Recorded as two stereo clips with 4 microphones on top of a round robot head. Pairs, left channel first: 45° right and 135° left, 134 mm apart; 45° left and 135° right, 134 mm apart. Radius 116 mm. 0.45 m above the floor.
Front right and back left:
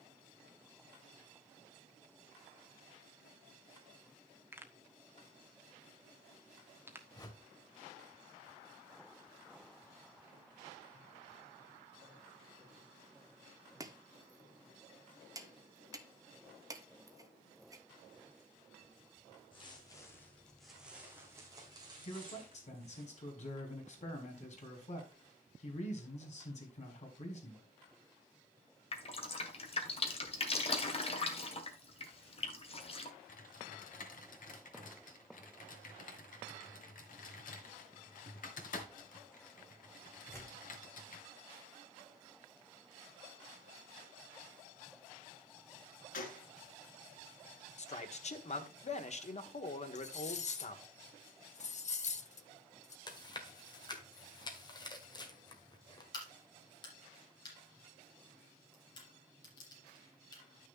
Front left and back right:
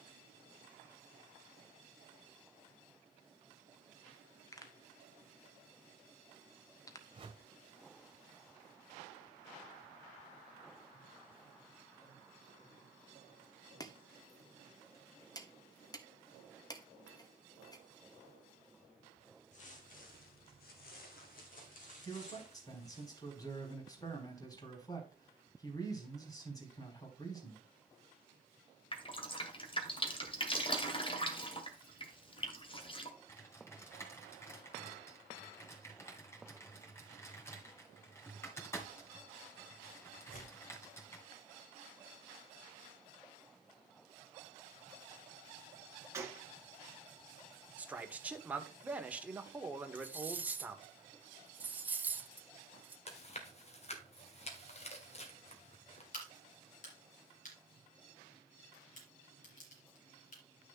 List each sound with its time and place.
4.5 s a pop: 75° left, 1.5 m
7.1 s a whoosh: 95° right, 2 m
13.8 s chopping: 85° left, 1.5 m
19.5 s footsteps: 10° left, 2 m; by 23.1 s 85° left, 3.5 m
22.1 s a man speaking: 15° right, 4 m
28.9 s dripping: 5° right, 1.7 m
33.3 s typing on a keyboard: 25° right, 2 m
40.3 s tearing paper: 25° left, 4.5 m
46.1 s a gunshot: 65° right, 2 m
47.8 s a man speaking: 55° right, 1.6 m
50.0 s cutlery clinking: 60° right, 0.9 m
53.1 s chewing: 10° left, 2 m
56.1 s a crack: 15° left, 4 m